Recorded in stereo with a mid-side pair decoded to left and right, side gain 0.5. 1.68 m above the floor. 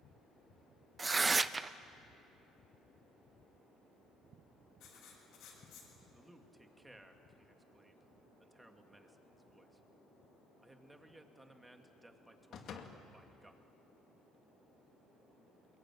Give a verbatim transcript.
Loop, take care, King exclaimed, a terrible menace in his voice. I have never yet done a man to death by torture.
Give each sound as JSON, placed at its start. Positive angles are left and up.
{"t": 1.0, "sound": "tearing paper", "azimuth_deg": -25, "distance_m": 0.7}
{"t": 4.8, "sound": "writing", "azimuth_deg": 70, "distance_m": 7.0}
{"t": 6.1, "sound": "a man speaking", "azimuth_deg": -10, "distance_m": 2.5}
{"t": 12.5, "sound": "a door slam", "azimuth_deg": 60, "distance_m": 2.0}